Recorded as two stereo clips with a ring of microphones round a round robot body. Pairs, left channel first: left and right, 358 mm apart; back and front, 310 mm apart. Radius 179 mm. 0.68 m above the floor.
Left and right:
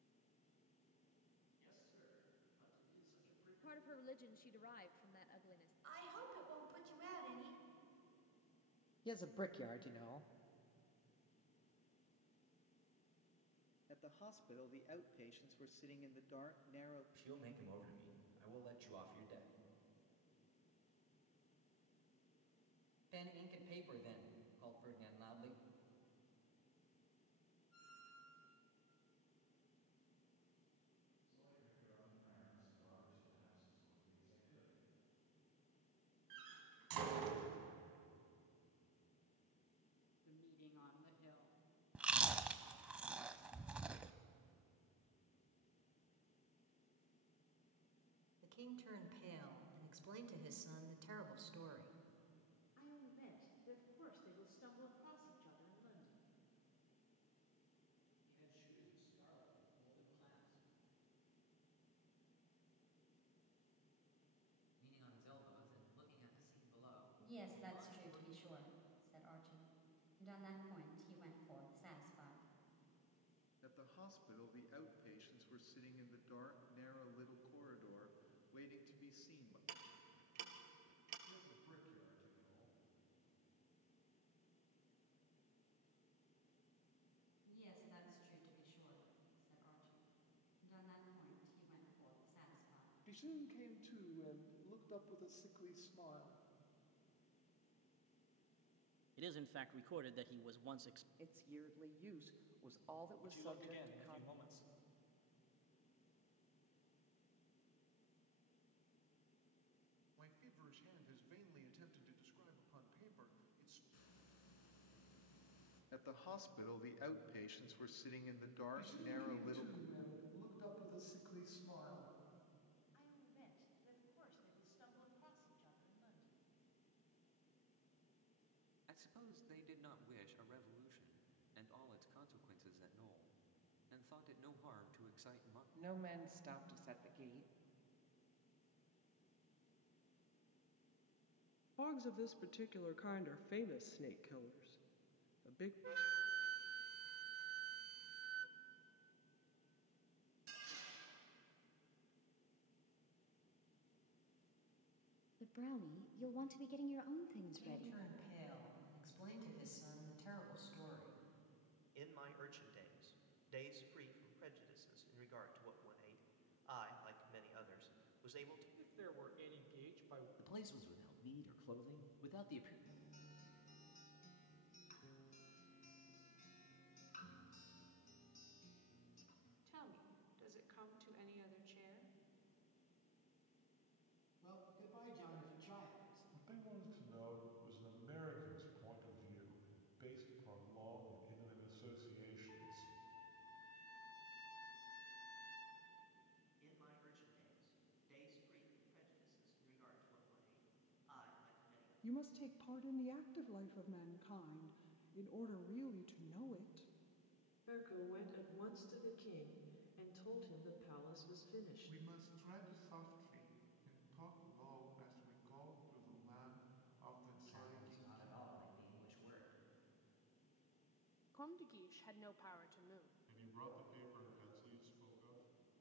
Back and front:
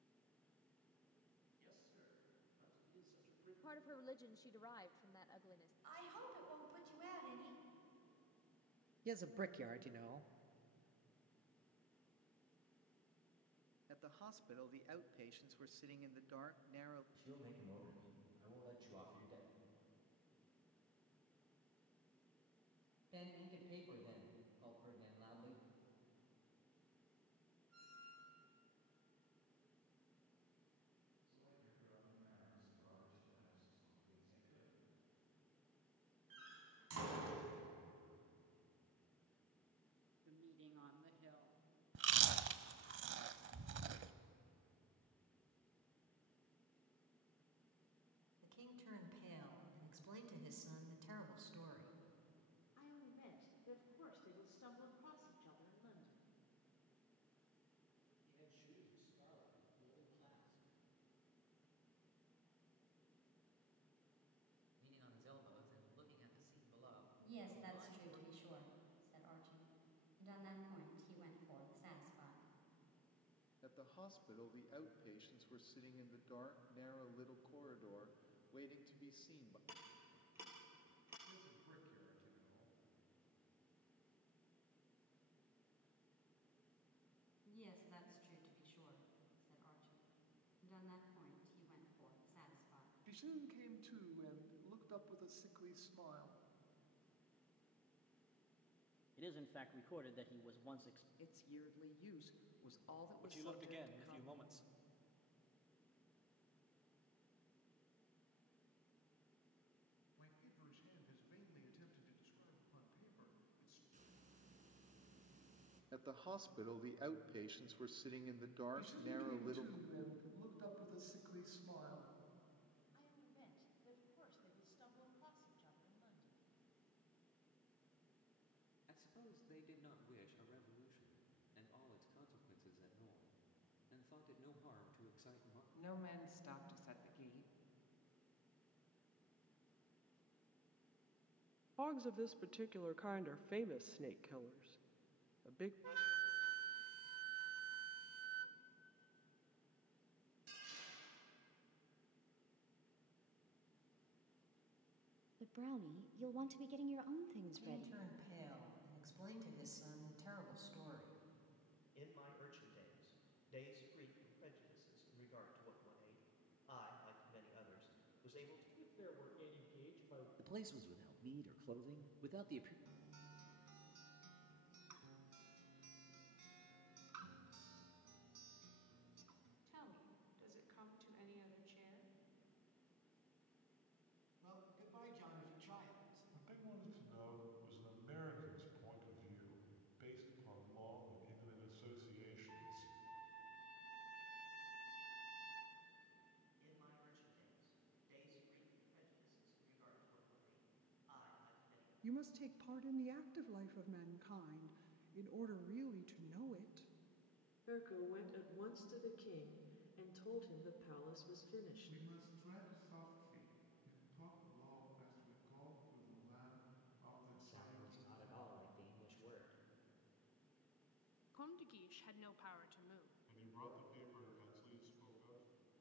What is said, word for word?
Yes, sir. But it is such a pretty... Part of her religion she derived from that ugliness. I hope it won't put you out any. He has a brickyard, you know. At the hospital, the outpatients were sitting in the dark, narrow... If you'll make him over to me, I will let you off your debt. Pen, ink, and paper, then, called Ferdinand loudly. The meeting on the hill. The king turned pale and explained to his son the terrible story. I only meant that of course they will stumble across each other in London. He had shoes, scarlet, gilded clasp. Leaning on his elbows and looking at the scene below. Yes, that's true, to be sure, said Archie. And on that point he went forth satisfied. At the hospital, the outpatients were sitting in the dark, narrow little corridor, waiting to be seen by... There's a brickyard, you know. Yes, that's true, to be sure, said Archie. And on that point he went forth satisfied. He soon came to and looked up with a sickly smile. It is in fact recorded that he was once ex- Its yearly use was all that was... Would you look again in a few moments? My feverish hand has vainly attempted to describe upon paper its... At the hospital, the outpatients were sitting in the dark, narrow little... and looked up with a sickly smile. I only meant that of course they will stumble across each other in London. I suppose they did not wish a revolution and all its consequences at Knowle, and thought it no harm to excite monk. No men stopped us at the gate. Hogs of this particular kind are famous snake killers. A big... But Brownie, you'll want to be getting your own things ready. He turned pale and explained to his son the terrible story. In my urchin days, days free from prejudices in regard to what one ate, I, like many others, was able to... If there were any gauge by... The place was without meat or clothing, without the appearance... Tell me, does it come to any other chair? Well, goodbye, John Giles. What they wanted to know was an American's point of view, based upon law of inland associations. In my urchin days, days free from prejudices in regard to what one ate, I, like many others... You must take part in the active life of mankind, in order really to know it. Ferko went at once to the king, and told him the palace was finished. We must tread softly, and talk low as we go through the land of the Sounds not at all like the English word. Comte de Guiche had no power to move. Have you brought the paper and pencil you spoke of?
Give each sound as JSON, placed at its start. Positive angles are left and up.
{"t": 1.6, "sound": "a man speaking", "azimuth_deg": 60, "distance_m": 7.0}
{"t": 3.6, "sound": "a woman speaking", "azimuth_deg": 115, "distance_m": 0.5}
{"t": 5.8, "sound": "a woman speaking", "azimuth_deg": -35, "distance_m": 3.5}
{"t": 9.1, "sound": "a man speaking", "azimuth_deg": 25, "distance_m": 0.8}
{"t": 13.9, "sound": "a man speaking", "azimuth_deg": 20, "distance_m": 0.8}
{"t": 17.1, "sound": "a man speaking", "azimuth_deg": -80, "distance_m": 3.0}
{"t": 23.1, "sound": "a man speaking", "azimuth_deg": -75, "distance_m": 3.0}
{"t": 27.7, "sound": "a squeak", "azimuth_deg": 40, "distance_m": 8.0}
{"t": 31.3, "sound": "a man speaking", "azimuth_deg": 20, "distance_m": 7.0}
{"t": 36.3, "sound": "a door slam", "azimuth_deg": -55, "distance_m": 3.5}
{"t": 40.2, "sound": "a woman speaking", "azimuth_deg": 45, "distance_m": 1.2}
{"t": 42.0, "sound": "chewing", "azimuth_deg": -5, "distance_m": 0.6}
{"t": 48.4, "sound": "a woman speaking", "azimuth_deg": -40, "distance_m": 2.0}
{"t": 52.8, "sound": "a woman speaking", "azimuth_deg": 145, "distance_m": 1.8}
{"t": 58.3, "sound": "a man speaking", "azimuth_deg": 65, "distance_m": 10.0}
{"t": 64.8, "sound": "a man speaking", "azimuth_deg": 45, "distance_m": 4.0}
{"t": 67.2, "sound": "a woman speaking", "azimuth_deg": 0, "distance_m": 3.5}
{"t": 73.6, "sound": "a man speaking", "azimuth_deg": 115, "distance_m": 1.4}
{"t": 79.7, "sound": "ticking", "azimuth_deg": -85, "distance_m": 2.5}
{"t": 81.3, "sound": "a man speaking", "azimuth_deg": 45, "distance_m": 4.0}
{"t": 87.5, "sound": "a woman speaking", "azimuth_deg": 95, "distance_m": 6.0}
{"t": 93.1, "sound": "a man speaking", "azimuth_deg": 20, "distance_m": 1.4}
{"t": 99.2, "sound": "a man speaking", "azimuth_deg": -100, "distance_m": 0.5}
{"t": 101.2, "sound": "a woman speaking", "azimuth_deg": -170, "distance_m": 1.1}
{"t": 103.2, "sound": "a man speaking", "azimuth_deg": 90, "distance_m": 1.9}
{"t": 110.2, "sound": "a man speaking", "azimuth_deg": -125, "distance_m": 2.5}
{"t": 113.9, "sound": "a hiss", "azimuth_deg": 65, "distance_m": 2.5}
{"t": 115.9, "sound": "a man speaking", "azimuth_deg": 75, "distance_m": 1.1}
{"t": 118.8, "sound": "a man speaking", "azimuth_deg": 40, "distance_m": 4.0}
{"t": 122.9, "sound": "a woman speaking", "azimuth_deg": 105, "distance_m": 4.0}
{"t": 128.9, "sound": "a man speaking", "azimuth_deg": -115, "distance_m": 1.4}
{"t": 135.7, "sound": "a woman speaking", "azimuth_deg": -150, "distance_m": 1.3}
{"t": 141.8, "sound": "a woman speaking", "azimuth_deg": 85, "distance_m": 0.6}
{"t": 145.8, "sound": "a flute", "azimuth_deg": -25, "distance_m": 0.6}
{"t": 150.5, "sound": "dishes clattering", "azimuth_deg": -35, "distance_m": 7.5}
{"t": 155.4, "sound": "a woman speaking", "azimuth_deg": 45, "distance_m": 0.9}
{"t": 157.4, "sound": "a woman speaking", "azimuth_deg": 80, "distance_m": 4.5}
{"t": 161.9, "sound": "a man speaking", "azimuth_deg": -110, "distance_m": 2.0}
{"t": 168.8, "sound": "a woman speaking", "azimuth_deg": -105, "distance_m": 2.0}
{"t": 170.4, "sound": "a man speaking", "azimuth_deg": 60, "distance_m": 0.9}
{"t": 172.8, "sound": "a guitar", "azimuth_deg": 20, "distance_m": 1.8}
{"t": 179.7, "sound": "a woman speaking", "azimuth_deg": -45, "distance_m": 2.0}
{"t": 184.4, "sound": "a man speaking", "azimuth_deg": 10, "distance_m": 4.5}
{"t": 186.3, "sound": "a man speaking", "azimuth_deg": -10, "distance_m": 3.5}
{"t": 192.5, "sound": "a trumpet", "azimuth_deg": 85, "distance_m": 6.5}
{"t": 196.6, "sound": "a man speaking", "azimuth_deg": 0, "distance_m": 7.0}
{"t": 202.0, "sound": "a woman speaking", "azimuth_deg": 30, "distance_m": 0.7}
{"t": 207.7, "sound": "a woman speaking", "azimuth_deg": 135, "distance_m": 1.5}
{"t": 211.9, "sound": "a man speaking", "azimuth_deg": -65, "distance_m": 5.0}
{"t": 217.3, "sound": "a man speaking", "azimuth_deg": 110, "distance_m": 2.5}
{"t": 221.3, "sound": "a woman speaking", "azimuth_deg": 170, "distance_m": 0.7}
{"t": 223.3, "sound": "a man speaking", "azimuth_deg": -145, "distance_m": 5.5}